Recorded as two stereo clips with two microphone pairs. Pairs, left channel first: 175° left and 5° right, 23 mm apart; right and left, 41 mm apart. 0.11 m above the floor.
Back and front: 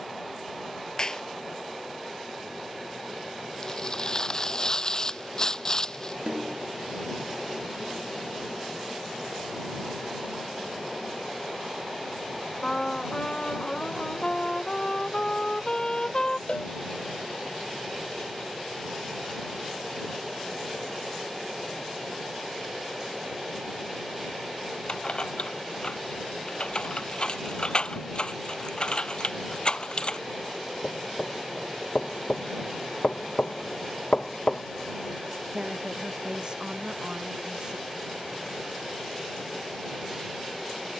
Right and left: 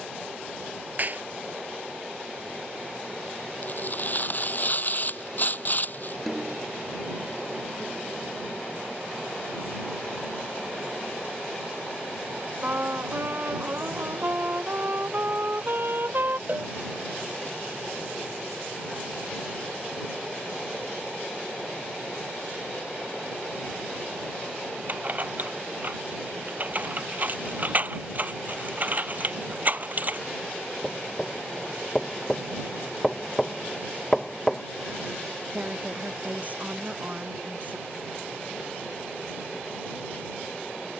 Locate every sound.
1.0 s a clap: 125° left
3.6 s tearing paper: 130° right
6.3 s a snare drum: 5° right
12.6 s a trumpet: 125° left
16.5 s a cowbell: 145° left
24.9 s keys jangling: 135° left
30.8 s knocking: 165° right
35.5 s a woman speaking: 45° left